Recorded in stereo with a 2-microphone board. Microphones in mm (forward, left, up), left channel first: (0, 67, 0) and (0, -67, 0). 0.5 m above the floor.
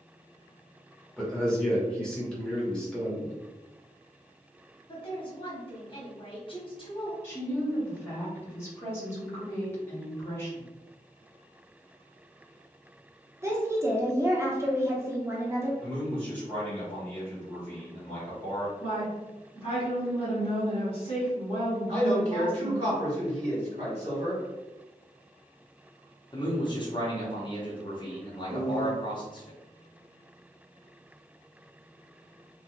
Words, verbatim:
But as yet he seemed merely stunned. But there is one thing, anyway. Jim's too old. She knew that the fact of his presence would create an impression. This he did a year after we had seen one another. The moon was just riding up on the edge of the ravine, and like a bar... Why, if I could only let him know that I was safe and well and I don't care. True copper is who he is, cried Silver. The moon was just riding up on the edge of the ravine, and like a bar across its face.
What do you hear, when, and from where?
1.2 s a man speaking: 5° left (ahead or behind), 1.4 m
4.9 s a woman speaking: 40° left (ahead or behind), 1.1 m
7.2 s a woman speaking: 15° left (ahead or behind), 1.2 m
13.4 s a woman speaking: 20° right (ahead or behind), 0.8 m
15.8 s a man speaking: 10° left (ahead or behind), 1.5 m
18.8 s a woman speaking: 35° left (ahead or behind), 1.6 m
21.9 s a man speaking: 40° right (ahead or behind), 1.8 m
26.3 s a man speaking: 35° left (ahead or behind), 0.8 m
28.5 s a piano: 15° right (ahead or behind), 1.0 m